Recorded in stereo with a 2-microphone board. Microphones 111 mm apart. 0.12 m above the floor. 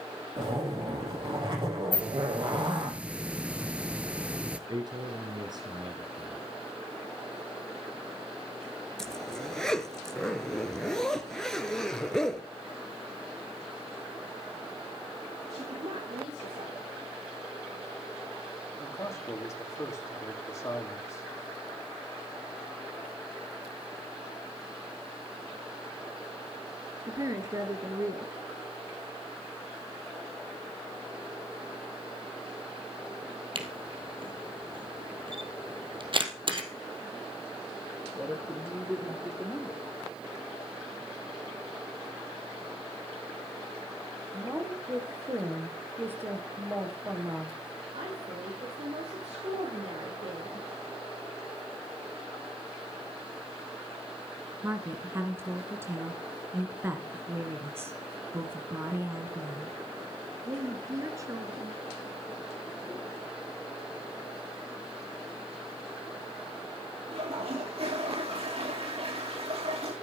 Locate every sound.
0.4 s a zipper: 45° right (ahead or behind), 4.5 m
1.9 s a hiss: 10° right (ahead or behind), 0.9 m
4.7 s a man speaking: 40° right (ahead or behind), 1.7 m
9.0 s a zipper: 5° left (ahead or behind), 1.9 m
15.4 s a woman speaking: 80° right, 8.5 m
18.8 s a man speaking: 25° left (ahead or behind), 5 m
27.1 s a woman speaking: 30° right (ahead or behind), 2 m
33.5 s a camera shutter: 50° right (ahead or behind), 2.5 m
38.1 s a man speaking: 10° right (ahead or behind), 3 m
44.3 s a woman speaking: 20° right (ahead or behind), 5 m
47.9 s a woman speaking: 70° right (ahead or behind), 6 m
54.6 s a woman speaking: 20° right (ahead or behind), 1.7 m
60.5 s a woman speaking: 30° right (ahead or behind), 1.9 m
67.1 s a toilet flushing: 60° right (ahead or behind), 7.5 m